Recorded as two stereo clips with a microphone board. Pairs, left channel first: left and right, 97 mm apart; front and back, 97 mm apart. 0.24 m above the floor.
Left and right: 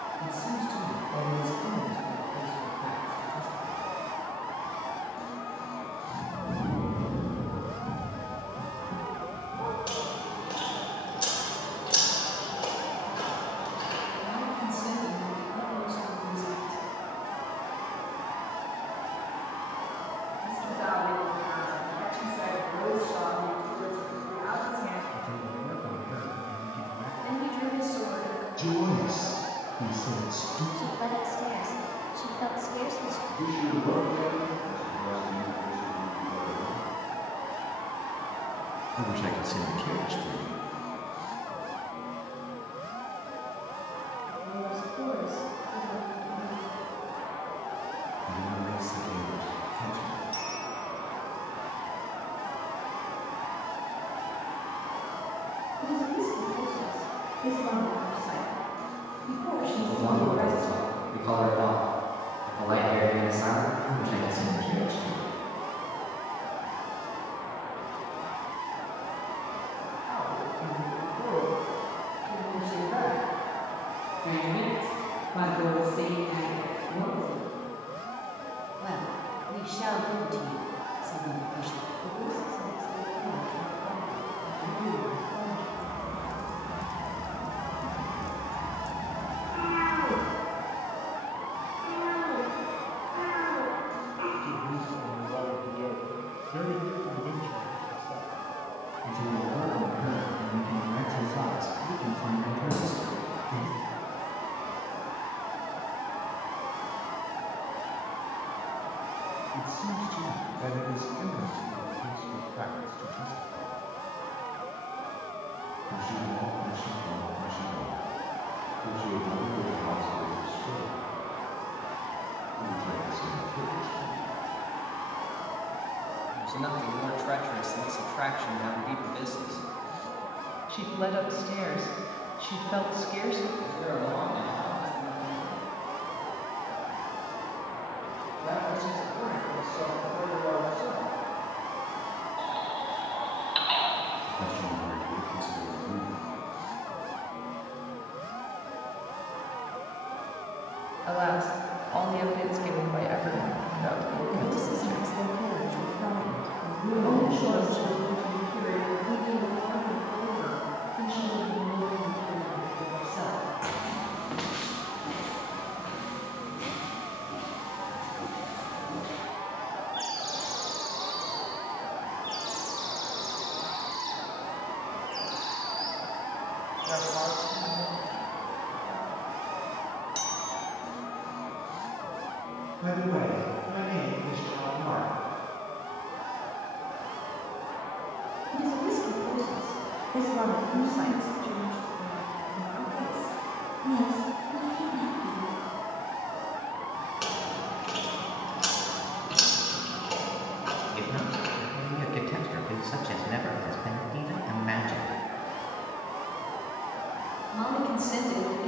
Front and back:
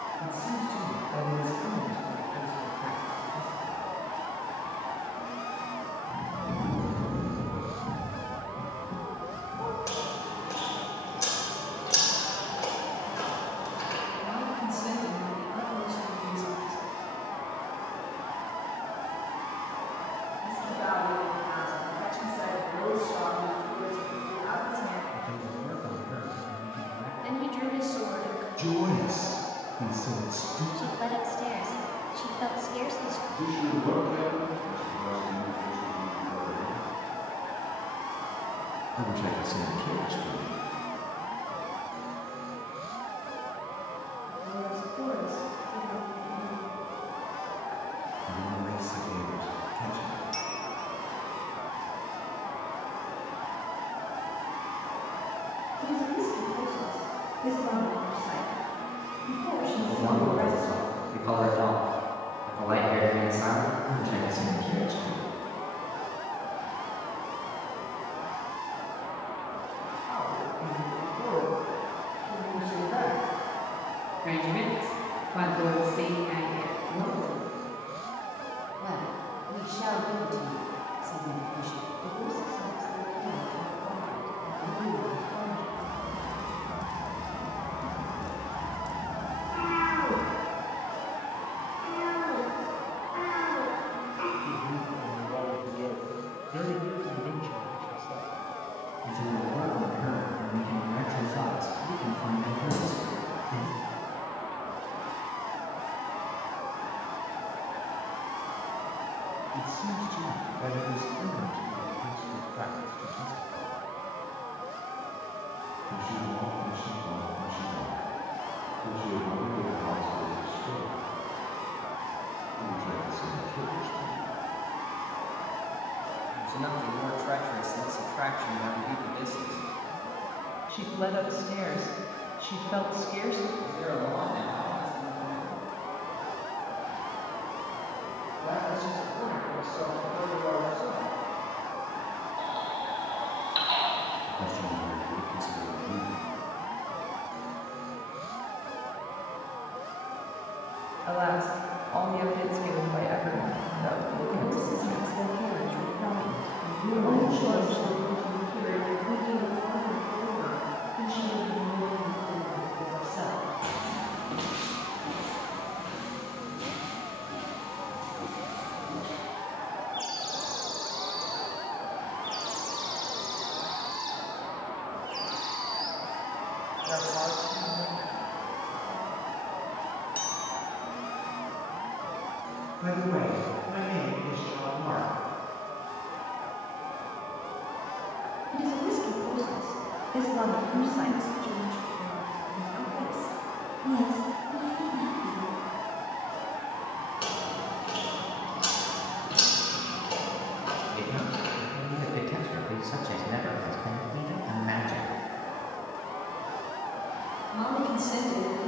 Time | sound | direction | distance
0.2 | a man speaking | 70° left | 3 m
6.1 | a bird | 50° left | 2.5 m
9.9 | chewing | 55° left | 3 m
14.2 | a woman speaking | 100° left | 2.5 m
20.4 | a woman speaking | 20° right | 2.5 m
25.1 | a man speaking | 145° right | 1.3 m
27.2 | a woman speaking | 95° left | 1.4 m
28.6 | a man speaking | 120° left | 2.0 m
30.8 | a woman speaking | 80° left | 1.2 m
33.3 | a man speaking | 125° left | 2.5 m
39.0 | a man speaking | 5° left | 1.4 m
44.3 | a woman speaking | 125° right | 2 m
48.3 | a man speaking | 45° left | 1.5 m
50.3 | a clink | 85° left | 1.8 m
55.8 | a woman speaking | 35° left | 1.5 m
59.8 | a man speaking | 125° right | 2.5 m
63.9 | a man speaking | 35° left | 2.5 m
70.1 | a man speaking | 55° right | 1.4 m
74.2 | a woman speaking | 110° left | 2.5 m
78.8 | a woman speaking | 175° right | 1.6 m
82.0 | a woman speaking | 30° right | 1.9 m
85.7 | a crack | 140° right | 0.5 m
89.4 | a cat meowing | 55° right | 3.5 m
94.4 | a man speaking | 60° left | 1.0 m
99.0 | a man speaking | 50° right | 2 m
102.7 | a dropped coin | 15° left | 3 m
109.5 | a man speaking | 135° right | 1.1 m
115.9 | a man speaking | 125° right | 2 m
122.6 | a man speaking | 50° right | 2.5 m
126.3 | a man speaking | 170° left | 1.1 m
130.7 | a woman speaking | 35° left | 1.1 m
133.6 | a man speaking | 115° left | 3 m
138.4 | a man speaking | 10° left | 3.5 m
142.4 | a baby crying | 170° left | 1.4 m
144.3 | a man speaking | 30° left | 1.7 m
151.1 | a woman speaking | 160° right | 1.2 m
154.3 | a woman speaking | 60° right | 1.2 m
156.9 | a woman speaking | 155° left | 1.6 m
163.6 | footsteps | 155° right | 1.0 m
169.9 | a bird | 135° right | 1.0 m
176.9 | a man speaking | 130° right | 1.4 m
180.2 | a chime | 70° right | 0.8 m
182.8 | a man speaking | 120° right | 3 m
188.5 | a woman speaking | 110° right | 1.0 m
190.5 | a woman speaking | 110° left | 1.3 m
193.8 | a woman speaking | 125° right | 3.5 m
197.2 | chewing | straight ahead | 1.9 m
200.9 | a man speaking | 170° left | 1.6 m
207.5 | a woman speaking | 15° left | 1.9 m